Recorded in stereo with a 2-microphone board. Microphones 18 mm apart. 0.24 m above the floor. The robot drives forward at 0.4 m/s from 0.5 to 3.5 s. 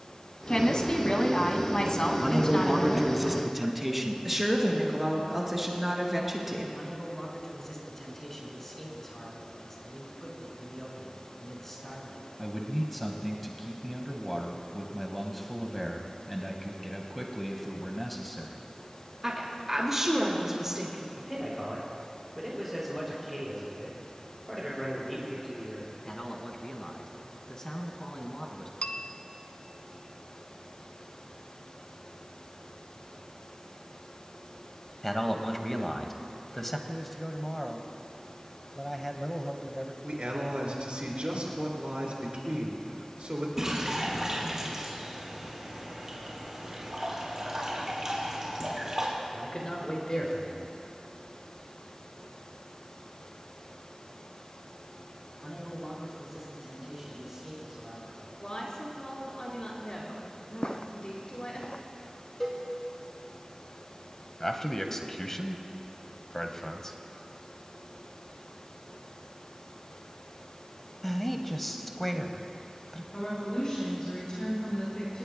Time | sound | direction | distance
0.5 | a woman speaking | 45° left (ahead or behind) | 1.9 m
2.2 | a man speaking | 5° right (ahead or behind) | 2 m
4.2 | a woman speaking | 15° right (ahead or behind) | 3 m
6.8 | a man speaking | 15° left (ahead or behind) | 3.5 m
12.4 | a man speaking | 5° left (ahead or behind) | 1.2 m
19.2 | a woman speaking | 20° right (ahead or behind) | 4 m
21.2 | a man speaking | centre (ahead or behind) | 5 m
26.1 | a man speaking | 30° left (ahead or behind) | 1.8 m
28.8 | a bell | 60° left (ahead or behind) | 0.8 m
35.0 | a man speaking | 10° left (ahead or behind) | 1.2 m
36.9 | a man speaking | centre (ahead or behind) | 1.1 m
40.0 | a man speaking | 70° right (ahead or behind) | 4 m
43.6 | a splash | 25° right (ahead or behind) | 5 m
49.3 | a man speaking | 45° left (ahead or behind) | 4 m
55.4 | a man speaking | 20° right (ahead or behind) | 2.5 m
58.4 | a woman speaking | 45° left (ahead or behind) | 3.5 m
60.6 | footsteps | 55° left (ahead or behind) | 0.7 m
62.4 | a cowbell | 15° left (ahead or behind) | 3.5 m
64.4 | a man speaking | 20° left (ahead or behind) | 1.1 m
71.0 | a woman speaking | 5° left (ahead or behind) | 1.0 m
73.1 | a woman speaking | 40° left (ahead or behind) | 4.5 m